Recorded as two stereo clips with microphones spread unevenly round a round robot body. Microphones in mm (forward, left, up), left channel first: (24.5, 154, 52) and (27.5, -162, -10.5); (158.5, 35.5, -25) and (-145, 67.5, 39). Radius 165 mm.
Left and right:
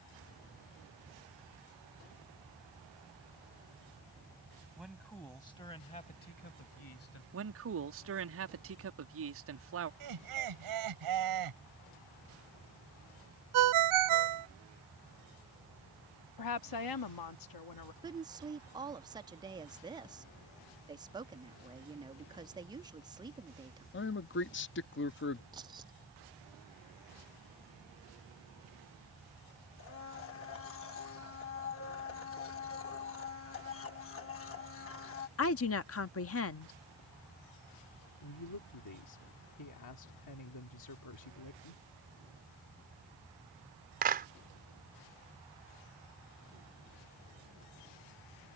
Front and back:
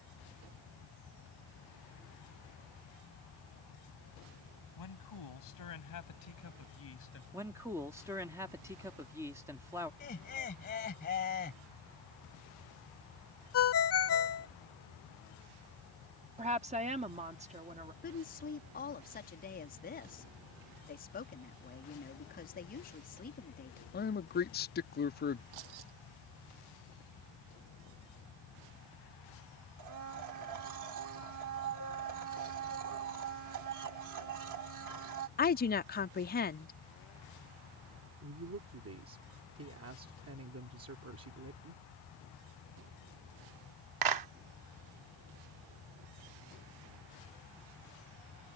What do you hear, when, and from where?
4.8 s a man speaking: straight ahead; by 7.2 s 45° left
7.3 s a man speaking: 95° right
10.0 s laughter: 70° right
13.5 s a ringtone: 60° right
16.4 s a woman speaking: 100° left
18.0 s a woman speaking: 30° right
23.9 s a man speaking: 35° left
25.5 s keys jangling: 170° right
29.8 s a blender: 145° left
35.4 s a woman speaking: 40° left
38.2 s a woman speaking: 125° left
44.0 s a clap: 150° right